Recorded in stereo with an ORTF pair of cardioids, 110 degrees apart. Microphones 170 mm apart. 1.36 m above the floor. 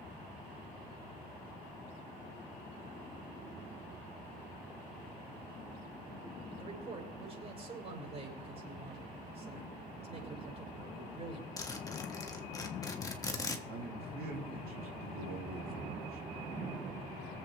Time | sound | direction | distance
6.5 | a man speaking | 35° right | 6 m
11.6 | a zipper | 20° left | 1.6 m
13.7 | a man speaking | 65° right | 3.5 m